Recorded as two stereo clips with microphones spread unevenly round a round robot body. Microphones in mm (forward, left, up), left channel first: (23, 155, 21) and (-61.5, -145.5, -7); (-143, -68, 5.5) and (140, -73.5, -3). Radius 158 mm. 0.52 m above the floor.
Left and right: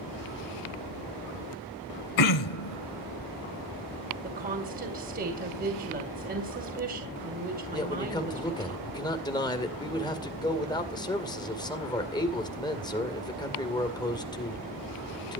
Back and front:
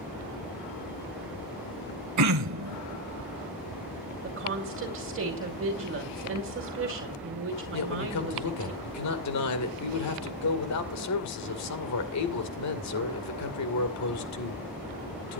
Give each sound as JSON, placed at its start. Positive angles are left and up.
{"t": 2.2, "sound": "throat clearing", "azimuth_deg": 40, "distance_m": 0.8}
{"t": 4.2, "sound": "a woman speaking", "azimuth_deg": -45, "distance_m": 2.5}
{"t": 7.7, "sound": "a man speaking", "azimuth_deg": 155, "distance_m": 2.0}